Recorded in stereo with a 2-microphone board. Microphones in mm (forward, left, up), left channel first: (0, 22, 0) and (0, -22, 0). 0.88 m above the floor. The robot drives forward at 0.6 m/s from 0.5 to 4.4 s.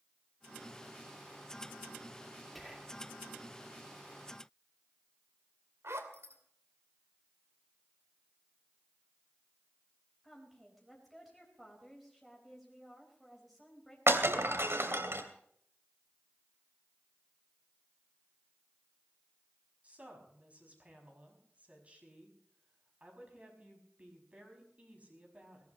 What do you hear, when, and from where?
2.5 s whispering: centre (ahead or behind), 2 m
5.8 s a zipper: 70° right (ahead or behind), 2.5 m
10.2 s a woman speaking: centre (ahead or behind), 4 m
14.1 s breaking glass: 65° right (ahead or behind), 2.5 m
19.8 s a woman speaking: 30° right (ahead or behind), 6 m